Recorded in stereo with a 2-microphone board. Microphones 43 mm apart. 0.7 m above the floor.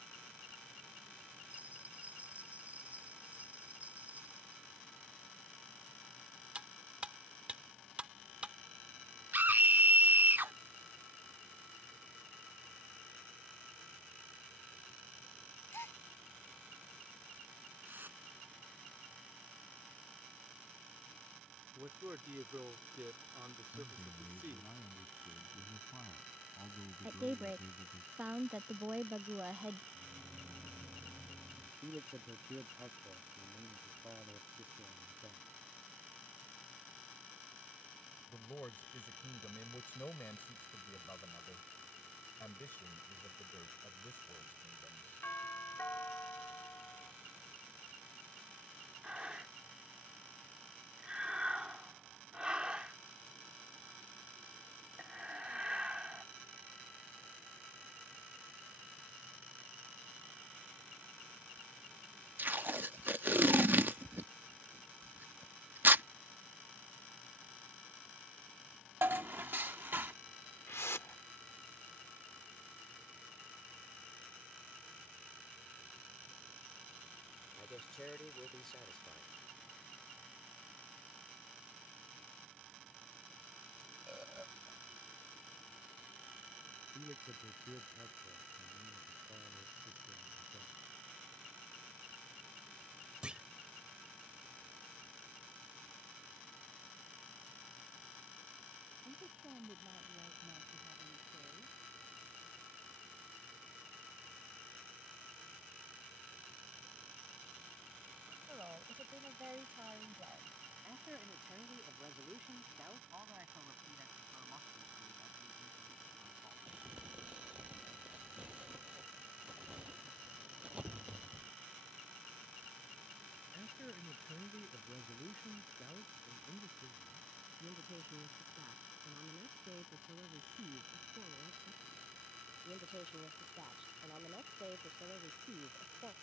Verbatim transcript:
What door do you go get on the surface of the sea? At daybreak, found that the boy Bagua had... Felix had procured passport for the name of his father, sister, and myself. The Lord's is a kingdom in which no man seeks to be above another. Ambition is of the dirt of this world's kingdoms. I guess Charity will be satisfied. Felix had procured passport in the name of his father, sister, and myself. Uncle Sean would not like Matt to have any say. After all, it had been a very tiring day. After an eternity of resolutions, doubts, all that I shall repeat I prefer must be true about anything to risk from false. After an eternity of resolutions, doubts, and indecision, the invitation was dispatched, and on the next day Priscilla received a formal acceptance. The invitation was dispatched, and on the next day Priscilla received a formal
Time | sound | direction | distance
1.5 | a bell | 35° right (ahead or behind) | ?
6.5 | cutlery clinking | 30° right (ahead or behind) | ?
9.3 | a scream | 50° right (ahead or behind) | ?
15.7 | a gasp | 75° left (ahead or behind) | ?
17.8 | a whoosh | 50° right (ahead or behind) | ?
21.8 | a man speaking | 55° right (ahead or behind) | ?
23.7 | a man speaking | 25° left (ahead or behind) | ?
27.0 | a woman speaking | 35° right (ahead or behind) | ?
29.9 | a microwave | 15° right (ahead or behind) | ?
31.8 | a man speaking | 30° right (ahead or behind) | ?
38.3 | a man speaking | 55° left (ahead or behind) | ?
45.2 | a doorbell | 60° left (ahead or behind) | ?
49.0 | breathing | 20° right (ahead or behind) | ?
62.4 | tape being pulled | 50° right (ahead or behind) | ?
69.0 | dishes clattering | 50° right (ahead or behind) | ?
70.7 | a whoosh | 85° left | ?
77.6 | a man speaking | 15° left (ahead or behind) | ?
84.1 | a bird | 25° right (ahead or behind) | ?
87.0 | a man speaking | 35° right (ahead or behind) | ?
93.2 | a clunk | 25° right (ahead or behind) | ?
99.0 | a woman speaking | 25° right (ahead or behind) | ?
108.3 | a woman speaking | 50° right (ahead or behind) | ?
110.8 | a man speaking | 25° right (ahead or behind) | ?
113.1 | a man speaking | 45° right (ahead or behind) | ?
116.7 | crumpling | 25° right (ahead or behind) | ?
123.5 | a man speaking | centre (ahead or behind) | ?
127.6 | a woman speaking | 60° right (ahead or behind) | ?
132.7 | a woman speaking | 15° right (ahead or behind) | ?